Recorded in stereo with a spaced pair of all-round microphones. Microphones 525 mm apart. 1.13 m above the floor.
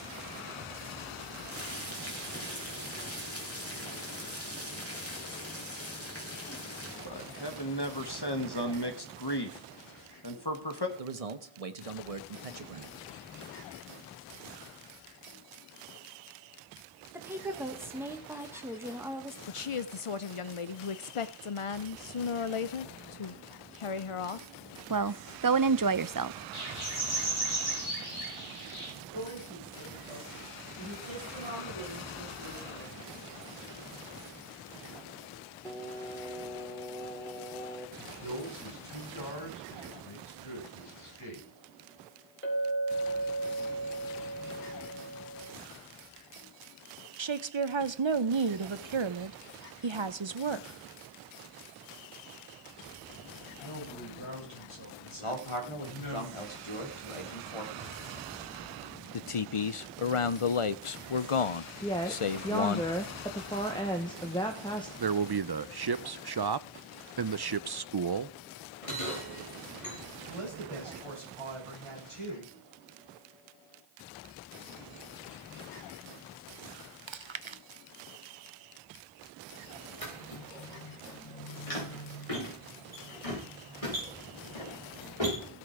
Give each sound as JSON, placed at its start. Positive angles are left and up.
{"t": 1.5, "sound": "boiling", "side_deg": 25, "distance_m": 3.5}
{"t": 7.0, "sound": "a man speaking", "side_deg": 45, "distance_m": 1.8}
{"t": 11.0, "sound": "a man speaking", "side_deg": -90, "distance_m": 1.2}
{"t": 17.1, "sound": "a woman speaking", "side_deg": -5, "distance_m": 1.5}
{"t": 19.5, "sound": "a woman speaking", "side_deg": 65, "distance_m": 0.6}
{"t": 24.9, "sound": "a woman speaking", "side_deg": -40, "distance_m": 0.6}
{"t": 26.5, "sound": "a bird", "side_deg": 60, "distance_m": 4.0}
{"t": 29.1, "sound": "a woman speaking", "side_deg": 75, "distance_m": 9.0}
{"t": 35.6, "sound": "singing", "side_deg": 5, "distance_m": 3.0}
{"t": 38.0, "sound": "a man speaking", "side_deg": 45, "distance_m": 7.0}
{"t": 42.4, "sound": "a clink", "side_deg": 20, "distance_m": 4.0}
{"t": 47.2, "sound": "a woman speaking", "side_deg": -55, "distance_m": 0.8}
{"t": 53.6, "sound": "a man speaking", "side_deg": 50, "distance_m": 8.0}
{"t": 55.2, "sound": "a man speaking", "side_deg": 65, "distance_m": 2.5}
{"t": 59.1, "sound": "a man speaking", "side_deg": 65, "distance_m": 0.7}
{"t": 61.8, "sound": "a woman speaking", "side_deg": 10, "distance_m": 1.1}
{"t": 65.0, "sound": "a man speaking", "side_deg": -45, "distance_m": 0.6}
{"t": 68.8, "sound": "a bell", "side_deg": 75, "distance_m": 6.0}
{"t": 70.2, "sound": "a man speaking", "side_deg": 70, "distance_m": 7.5}
{"t": 77.1, "sound": "chewing", "side_deg": -55, "distance_m": 0.6}
{"t": 80.0, "sound": "footsteps", "side_deg": 75, "distance_m": 5.0}